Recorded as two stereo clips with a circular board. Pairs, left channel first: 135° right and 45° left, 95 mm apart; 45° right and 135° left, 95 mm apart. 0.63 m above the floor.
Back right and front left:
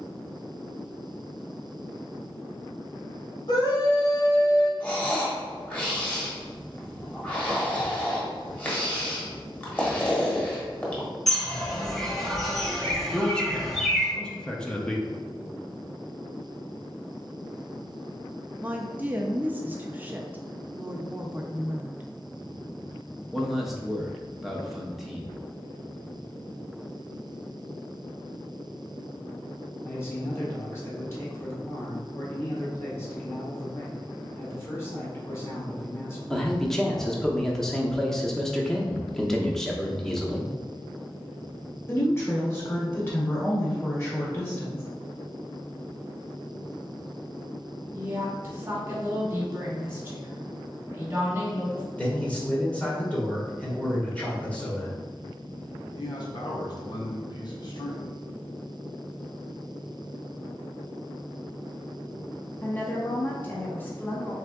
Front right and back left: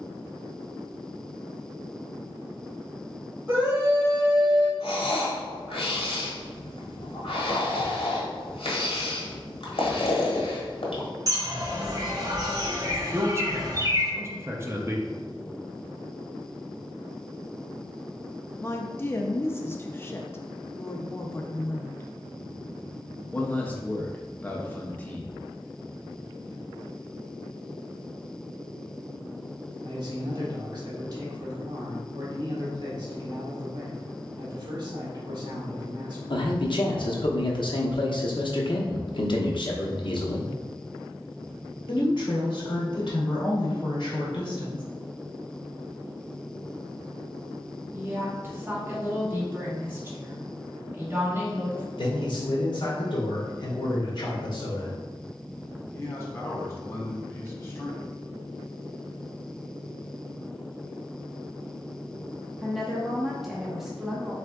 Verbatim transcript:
Yours most affectionately. My dear Missus Touchette, Lord Warburton murmured. One last word about Fantine. I have seen other dogs that would take for the barn or any other place to be out of the way at the first sight or sound of the master. A happy chance has put me at the same place as Mister King, continued Shepard easily. The new trail skirted the timber only for a short distance. Yacht sunk a little deeper in his chair. A dawning look of... Then he slid inside the door and ordered a chocolate soda. He asked Bowers to lend him a piece of string. Another moment and it was flung open.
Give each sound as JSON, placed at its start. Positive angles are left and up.
{"t": 3.5, "sound": "a scream", "azimuth_deg": -160, "distance_m": 1.6}
{"t": 4.8, "sound": "breathing", "azimuth_deg": -60, "distance_m": 1.3}
{"t": 11.3, "sound": "a bird", "azimuth_deg": 140, "distance_m": 1.0}
{"t": 13.1, "sound": "a man speaking", "azimuth_deg": 155, "distance_m": 0.5}
{"t": 18.6, "sound": "a woman speaking", "azimuth_deg": -5, "distance_m": 0.6}
{"t": 23.3, "sound": "a man speaking", "azimuth_deg": -35, "distance_m": 0.7}
{"t": 29.8, "sound": "a man speaking", "azimuth_deg": 165, "distance_m": 1.9}
{"t": 36.3, "sound": "a man speaking", "azimuth_deg": -50, "distance_m": 0.9}
{"t": 41.9, "sound": "a woman speaking", "azimuth_deg": -75, "distance_m": 1.8}
{"t": 47.9, "sound": "a woman speaking", "azimuth_deg": 85, "distance_m": 1.3}
{"t": 52.0, "sound": "a man speaking", "azimuth_deg": -60, "distance_m": 1.4}
{"t": 55.9, "sound": "a man speaking", "azimuth_deg": -105, "distance_m": 1.3}
{"t": 62.6, "sound": "a woman speaking", "azimuth_deg": -140, "distance_m": 0.7}